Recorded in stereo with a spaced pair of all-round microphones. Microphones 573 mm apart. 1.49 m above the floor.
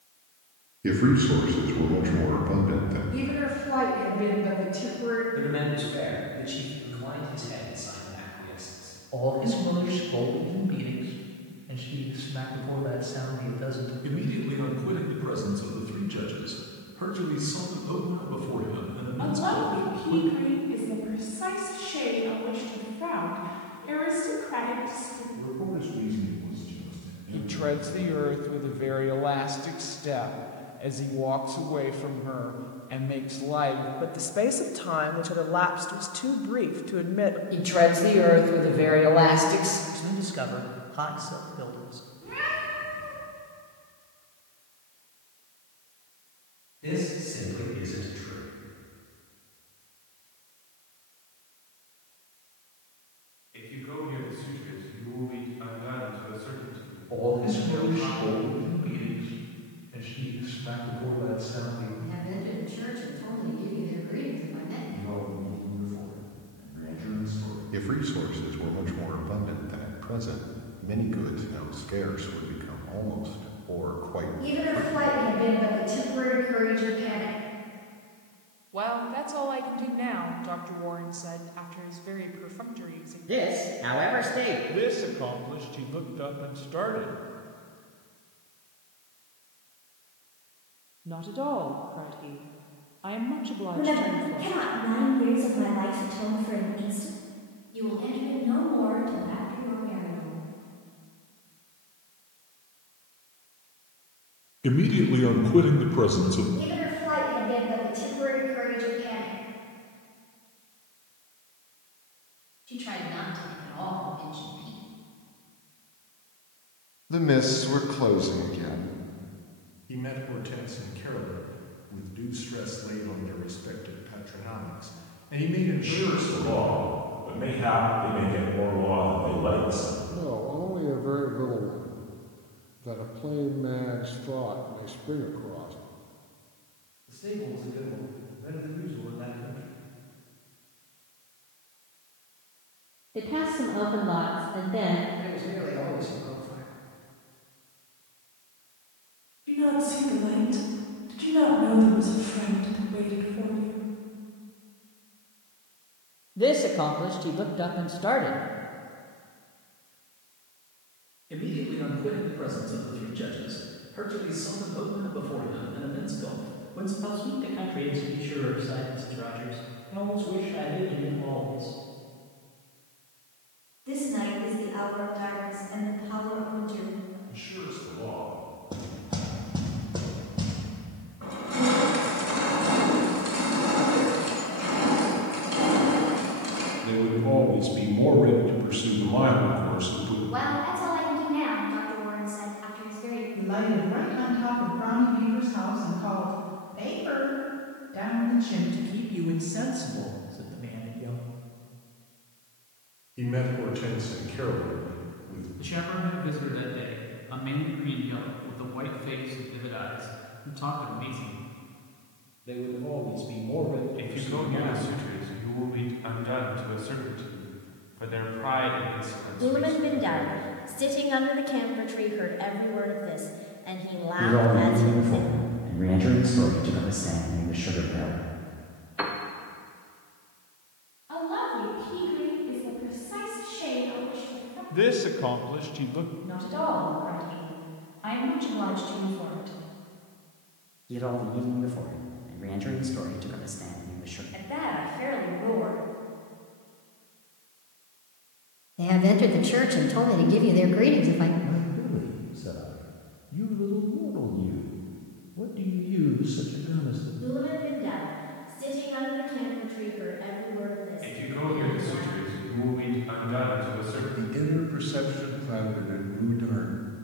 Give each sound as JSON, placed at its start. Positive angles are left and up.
{"t": 0.8, "sound": "a man speaking", "side_deg": -15, "distance_m": 1.1}
{"t": 3.1, "sound": "a woman speaking", "side_deg": 15, "distance_m": 1.8}
{"t": 5.3, "sound": "a man speaking", "side_deg": 60, "distance_m": 2.0}
{"t": 9.1, "sound": "a man speaking", "side_deg": -50, "distance_m": 1.3}
{"t": 14.0, "sound": "a man speaking", "side_deg": -35, "distance_m": 1.1}
{"t": 19.2, "sound": "a woman speaking", "side_deg": 45, "distance_m": 1.5}
{"t": 25.4, "sound": "a man speaking", "side_deg": -55, "distance_m": 0.9}
{"t": 27.3, "sound": "a woman speaking", "side_deg": 65, "distance_m": 0.7}
{"t": 34.0, "sound": "a woman speaking", "side_deg": 65, "distance_m": 0.5}
{"t": 37.5, "sound": "a woman speaking", "side_deg": 75, "distance_m": 0.9}
{"t": 39.9, "sound": "a man speaking", "side_deg": -60, "distance_m": 0.7}
{"t": 42.2, "sound": "a cat meowing", "side_deg": -25, "distance_m": 1.8}
{"t": 46.8, "sound": "a man speaking", "side_deg": 35, "distance_m": 2.5}
{"t": 53.5, "sound": "a man speaking", "side_deg": 60, "distance_m": 2.5}
{"t": 57.1, "sound": "a man speaking", "side_deg": 50, "distance_m": 2.5}
{"t": 62.0, "sound": "a woman speaking", "side_deg": -40, "distance_m": 2.5}
{"t": 64.9, "sound": "a man speaking", "side_deg": 50, "distance_m": 1.7}
{"t": 67.7, "sound": "a man speaking", "side_deg": -75, "distance_m": 0.9}
{"t": 74.4, "sound": "a woman speaking", "side_deg": 40, "distance_m": 2.0}
{"t": 78.7, "sound": "a woman speaking", "side_deg": -75, "distance_m": 0.7}
{"t": 83.3, "sound": "a man speaking", "side_deg": -25, "distance_m": 0.6}
{"t": 84.7, "sound": "a man speaking", "side_deg": -80, "distance_m": 0.7}
{"t": 91.0, "sound": "a woman speaking", "side_deg": -10, "distance_m": 0.6}
{"t": 93.8, "sound": "a woman speaking", "side_deg": 15, "distance_m": 1.0}
{"t": 97.7, "sound": "a woman speaking", "side_deg": 60, "distance_m": 3.0}
{"t": 104.6, "sound": "a man speaking", "side_deg": 10, "distance_m": 0.5}
{"t": 106.5, "sound": "a woman speaking", "side_deg": 65, "distance_m": 1.3}
{"t": 112.7, "sound": "a woman speaking", "side_deg": 70, "distance_m": 2.5}
{"t": 117.1, "sound": "a man speaking", "side_deg": 45, "distance_m": 0.6}
{"t": 119.9, "sound": "a man speaking", "side_deg": 45, "distance_m": 1.0}
{"t": 125.8, "sound": "a man speaking", "side_deg": -5, "distance_m": 3.0}
{"t": 130.1, "sound": "a man speaking", "side_deg": -10, "distance_m": 0.6}
{"t": 137.1, "sound": "a man speaking", "side_deg": 80, "distance_m": 1.6}
{"t": 143.2, "sound": "a woman speaking", "side_deg": -10, "distance_m": 0.7}
{"t": 145.2, "sound": "a man speaking", "side_deg": 0, "distance_m": 2.5}
{"t": 149.5, "sound": "a woman speaking", "side_deg": 80, "distance_m": 2.5}
{"t": 156.4, "sound": "a man speaking", "side_deg": 10, "distance_m": 0.6}
{"t": 161.3, "sound": "a man speaking", "side_deg": 0, "distance_m": 3.0}
{"t": 167.0, "sound": "a man speaking", "side_deg": 5, "distance_m": 2.5}
{"t": 173.9, "sound": "a woman speaking", "side_deg": -45, "distance_m": 3.0}
{"t": 177.3, "sound": "a man speaking", "side_deg": 85, "distance_m": 2.5}
{"t": 178.7, "sound": "knocking", "side_deg": -10, "distance_m": 0.9}
{"t": 181.2, "sound": "crushing", "side_deg": -25, "distance_m": 1.4}
{"t": 186.8, "sound": "a man speaking", "side_deg": -45, "distance_m": 1.0}
{"t": 190.3, "sound": "a woman speaking", "side_deg": 0, "distance_m": 2.5}
{"t": 193.3, "sound": "a woman speaking", "side_deg": 55, "distance_m": 1.2}
{"t": 198.7, "sound": "a man speaking", "side_deg": -20, "distance_m": 1.0}
{"t": 203.2, "sound": "a man speaking", "side_deg": 0, "distance_m": 2.0}
{"t": 205.6, "sound": "a man speaking", "side_deg": 35, "distance_m": 0.8}
{"t": 212.5, "sound": "a man speaking", "side_deg": 15, "distance_m": 1.2}
{"t": 214.0, "sound": "a man speaking", "side_deg": 45, "distance_m": 1.1}
{"t": 219.4, "sound": "a woman speaking", "side_deg": 45, "distance_m": 0.8}
{"t": 224.2, "sound": "a man speaking", "side_deg": 0, "distance_m": 0.9}
{"t": 229.0, "sound": "a piano", "side_deg": -5, "distance_m": 0.6}
{"t": 231.1, "sound": "a woman speaking", "side_deg": 40, "distance_m": 1.9}
{"t": 234.7, "sound": "a man speaking", "side_deg": 50, "distance_m": 0.5}
{"t": 236.2, "sound": "a woman speaking", "side_deg": 55, "distance_m": 1.5}
{"t": 240.9, "sound": "a man speaking", "side_deg": 0, "distance_m": 1.1}
{"t": 244.3, "sound": "a woman speaking", "side_deg": 60, "distance_m": 1.2}
{"t": 248.8, "sound": "a woman speaking", "side_deg": 70, "distance_m": 0.8}
{"t": 251.4, "sound": "a man speaking", "side_deg": 65, "distance_m": 0.6}
{"t": 257.2, "sound": "a woman speaking", "side_deg": 30, "distance_m": 1.8}
{"t": 261.0, "sound": "a man speaking", "side_deg": 60, "distance_m": 2.0}
{"t": 264.1, "sound": "a man speaking", "side_deg": -70, "distance_m": 1.0}